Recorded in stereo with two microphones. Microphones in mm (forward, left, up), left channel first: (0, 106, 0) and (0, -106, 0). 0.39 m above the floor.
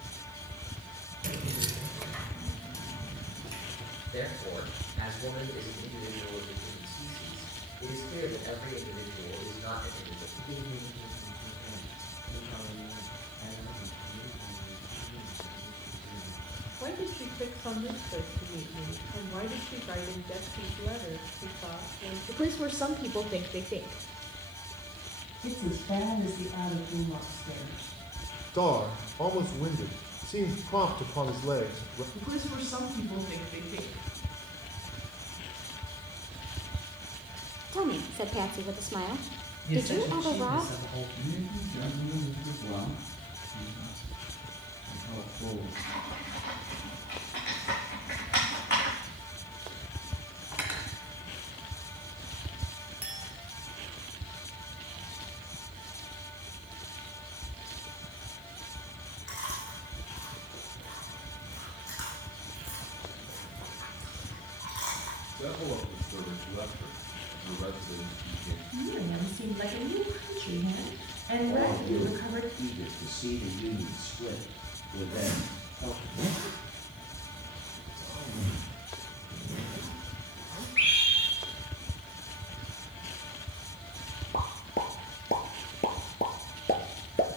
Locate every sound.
1.2 s keys jangling: 40° right (ahead or behind), 0.7 m; by 3.9 s 20° left (ahead or behind), 3 m
4.1 s a man speaking: 45° left (ahead or behind), 5.5 m
10.4 s a man speaking: 50° left (ahead or behind), 7.5 m
16.8 s a woman speaking: 10° left (ahead or behind), 1.4 m
22.3 s a woman speaking: 5° right (ahead or behind), 0.9 m
25.4 s a woman speaking: 25° left (ahead or behind), 2.5 m
28.5 s a man speaking: 20° left (ahead or behind), 1.1 m
32.1 s a woman speaking: 5° right (ahead or behind), 4.5 m
37.7 s a woman speaking: 20° right (ahead or behind), 0.9 m
39.7 s a man speaking: 60° left (ahead or behind), 2.5 m
41.1 s a man speaking: 40° left (ahead or behind), 6 m
45.8 s typing on a keyboard: 50° left (ahead or behind), 7 m
50.5 s cutlery clinking: 10° right (ahead or behind), 1.9 m
53.0 s a clink: 5° right (ahead or behind), 3 m
59.3 s chewing: 60° left (ahead or behind), 6 m
65.3 s a man speaking: 70° left (ahead or behind), 7 m
68.7 s a woman speaking: 65° right (ahead or behind), 2.5 m
71.5 s a man speaking: 55° left (ahead or behind), 8 m
75.1 s a zipper: 10° right (ahead or behind), 3.5 m
80.8 s a scream: 60° left (ahead or behind), 3 m
84.3 s a pop: 50° left (ahead or behind), 1.2 m